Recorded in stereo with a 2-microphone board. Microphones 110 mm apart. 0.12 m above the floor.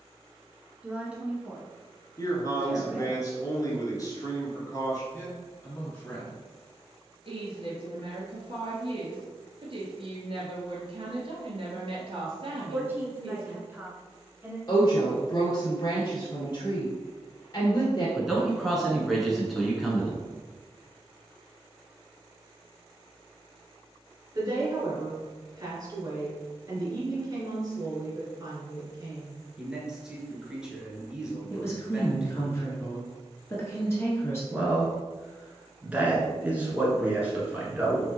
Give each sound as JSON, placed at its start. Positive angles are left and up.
{"t": 0.8, "sound": "a woman speaking", "side_deg": -10, "distance_m": 1.1}
{"t": 2.2, "sound": "a man speaking", "side_deg": 30, "distance_m": 1.5}
{"t": 5.1, "sound": "a man speaking", "side_deg": 15, "distance_m": 1.8}
{"t": 7.2, "sound": "a woman speaking", "side_deg": -55, "distance_m": 1.9}
{"t": 12.5, "sound": "a woman speaking", "side_deg": -20, "distance_m": 1.1}
{"t": 14.7, "sound": "a woman speaking", "side_deg": 35, "distance_m": 1.6}
{"t": 18.2, "sound": "a man speaking", "side_deg": 0, "distance_m": 1.1}
{"t": 24.4, "sound": "a woman speaking", "side_deg": -35, "distance_m": 1.9}
{"t": 29.6, "sound": "a man speaking", "side_deg": -5, "distance_m": 1.5}
{"t": 31.5, "sound": "a woman speaking", "side_deg": 25, "distance_m": 1.4}
{"t": 34.5, "sound": "a man speaking", "side_deg": -15, "distance_m": 1.3}